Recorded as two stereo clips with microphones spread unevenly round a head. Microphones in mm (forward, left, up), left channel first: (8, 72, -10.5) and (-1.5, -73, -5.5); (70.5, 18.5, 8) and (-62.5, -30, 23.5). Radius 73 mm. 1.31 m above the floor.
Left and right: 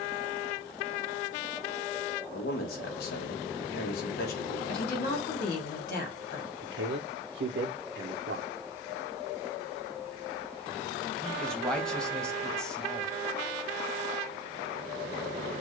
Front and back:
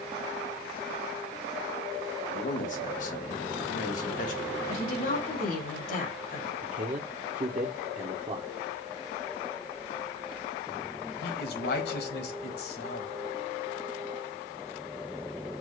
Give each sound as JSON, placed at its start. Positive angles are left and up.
{"t": 2.3, "sound": "a man speaking", "azimuth_deg": 60, "distance_m": 1.2}
{"t": 4.7, "sound": "a woman speaking", "azimuth_deg": 55, "distance_m": 2.5}
{"t": 6.6, "sound": "a man speaking", "azimuth_deg": -110, "distance_m": 0.6}
{"t": 11.2, "sound": "a man speaking", "azimuth_deg": 0, "distance_m": 1.2}